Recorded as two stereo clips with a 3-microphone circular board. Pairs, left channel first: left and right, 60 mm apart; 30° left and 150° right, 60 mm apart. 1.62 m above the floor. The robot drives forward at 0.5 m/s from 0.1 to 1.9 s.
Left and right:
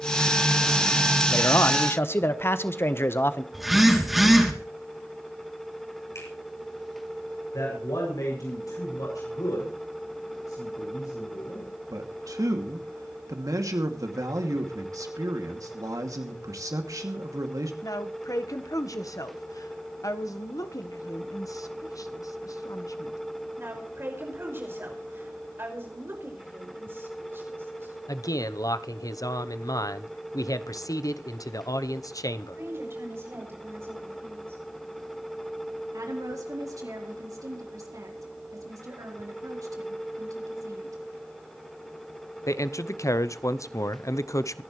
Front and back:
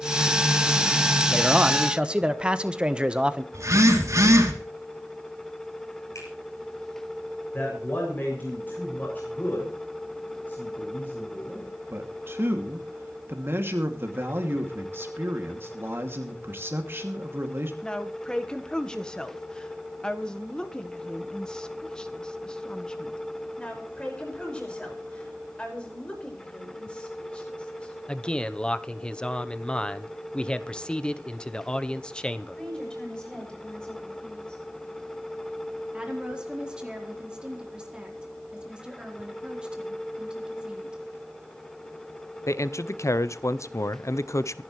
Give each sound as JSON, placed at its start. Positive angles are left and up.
{"t": 1.3, "sound": "a man speaking", "azimuth_deg": 125, "distance_m": 1.0}
{"t": 3.5, "sound": "a phone buzzing", "azimuth_deg": 180, "distance_m": 3.0}
{"t": 6.2, "sound": "a finger snap", "azimuth_deg": 60, "distance_m": 8.0}
{"t": 7.5, "sound": "a man speaking", "azimuth_deg": 90, "distance_m": 7.0}
{"t": 11.9, "sound": "a man speaking", "azimuth_deg": -100, "distance_m": 2.5}
{"t": 17.8, "sound": "a woman speaking", "azimuth_deg": 105, "distance_m": 1.4}
{"t": 23.6, "sound": "a woman speaking", "azimuth_deg": -40, "distance_m": 5.5}
{"t": 28.1, "sound": "a man speaking", "azimuth_deg": 105, "distance_m": 0.8}
{"t": 32.6, "sound": "a woman speaking", "azimuth_deg": -45, "distance_m": 7.5}
{"t": 35.9, "sound": "a woman speaking", "azimuth_deg": -75, "distance_m": 4.0}
{"t": 42.5, "sound": "a man speaking", "azimuth_deg": 60, "distance_m": 0.7}